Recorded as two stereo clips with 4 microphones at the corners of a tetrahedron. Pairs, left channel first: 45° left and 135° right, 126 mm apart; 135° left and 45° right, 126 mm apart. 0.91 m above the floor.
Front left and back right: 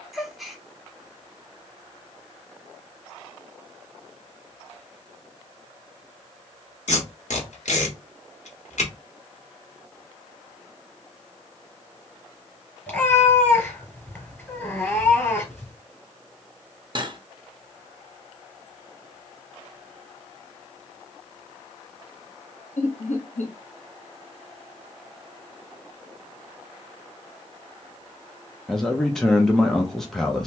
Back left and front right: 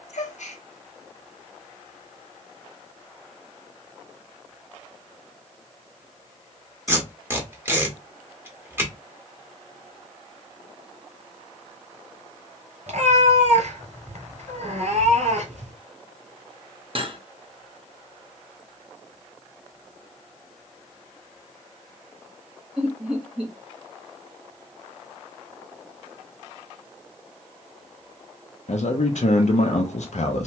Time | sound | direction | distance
0.1 | a gasp | 135° left | 0.7 m
6.9 | tape being pulled | 30° left | 1.1 m
12.9 | a cat meowing | 25° right | 1.7 m
16.9 | cutlery clinking | 90° right | 0.6 m
22.8 | laughter | 35° left | 1.2 m
28.7 | a man speaking | 130° left | 0.5 m